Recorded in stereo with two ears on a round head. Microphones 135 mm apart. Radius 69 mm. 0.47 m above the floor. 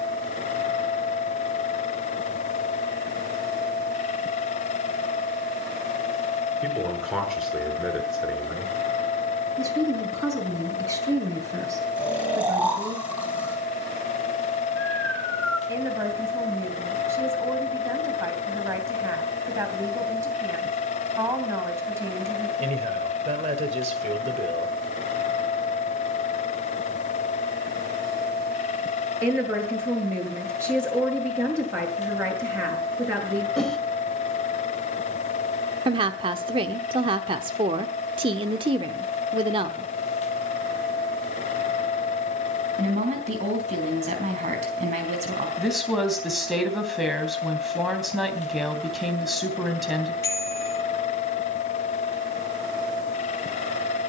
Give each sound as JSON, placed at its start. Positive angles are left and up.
{"t": 6.6, "sound": "a man speaking", "side_deg": -5, "distance_m": 5.5}
{"t": 9.6, "sound": "a woman speaking", "side_deg": -20, "distance_m": 5.0}
{"t": 12.0, "sound": "snoring", "side_deg": -10, "distance_m": 5.0}
{"t": 15.7, "sound": "a woman speaking", "side_deg": -20, "distance_m": 2.5}
{"t": 22.6, "sound": "a man speaking", "side_deg": -45, "distance_m": 2.0}
{"t": 29.2, "sound": "a woman speaking", "side_deg": -20, "distance_m": 7.0}
{"t": 33.6, "sound": "a whoosh", "side_deg": 5, "distance_m": 1.7}
{"t": 35.9, "sound": "a woman speaking", "side_deg": -35, "distance_m": 1.3}
{"t": 42.8, "sound": "a woman speaking", "side_deg": -45, "distance_m": 4.0}
{"t": 45.6, "sound": "a woman speaking", "side_deg": 0, "distance_m": 3.0}
{"t": 50.2, "sound": "a bicycle bell", "side_deg": 20, "distance_m": 8.0}